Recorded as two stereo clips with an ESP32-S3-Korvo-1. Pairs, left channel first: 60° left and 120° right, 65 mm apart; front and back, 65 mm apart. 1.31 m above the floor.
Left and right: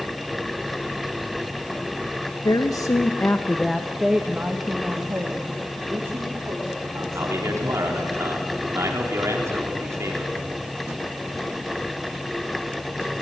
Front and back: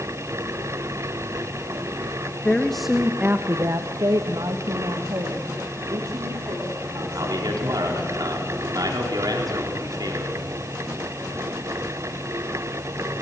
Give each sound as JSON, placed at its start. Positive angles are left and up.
{"t": 2.5, "sound": "a woman speaking", "azimuth_deg": 75, "distance_m": 1.1}
{"t": 7.2, "sound": "a man speaking", "azimuth_deg": -165, "distance_m": 4.0}